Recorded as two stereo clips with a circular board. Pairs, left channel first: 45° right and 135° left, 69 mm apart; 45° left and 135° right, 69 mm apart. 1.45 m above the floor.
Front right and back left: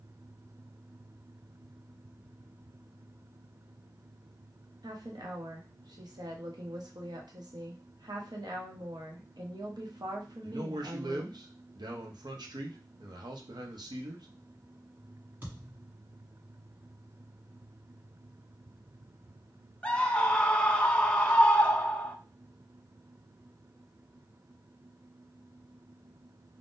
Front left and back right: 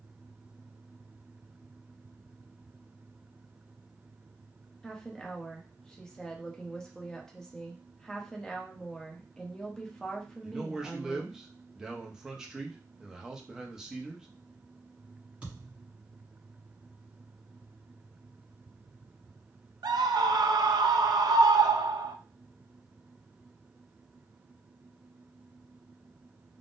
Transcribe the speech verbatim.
Half an hour, she said, looking wistfully out to sea. Half an hour more, and you'll be far from me. You know where she lives? Down on Front Street, in the house behind the cedars?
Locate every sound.
4.8 s a woman speaking: 125° left, 0.9 m
10.4 s a man speaking: 145° left, 0.7 m
15.4 s a thud: 170° left, 1.5 m
19.8 s a scream: 120° right, 0.6 m